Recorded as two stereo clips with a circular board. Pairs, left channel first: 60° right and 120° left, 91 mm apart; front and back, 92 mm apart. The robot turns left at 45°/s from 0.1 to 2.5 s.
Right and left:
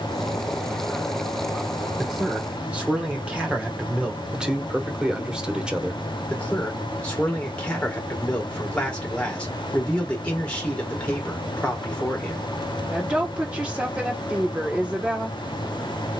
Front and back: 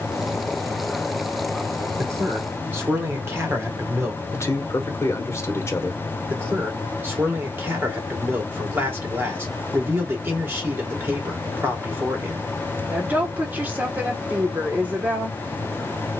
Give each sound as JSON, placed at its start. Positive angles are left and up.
{"t": 2.0, "sound": "a man speaking", "azimuth_deg": -160, "distance_m": 1.2}
{"t": 4.3, "sound": "a man speaking", "azimuth_deg": 45, "distance_m": 1.1}
{"t": 6.3, "sound": "a man speaking", "azimuth_deg": -130, "distance_m": 1.7}
{"t": 12.9, "sound": "a woman speaking", "azimuth_deg": 160, "distance_m": 1.2}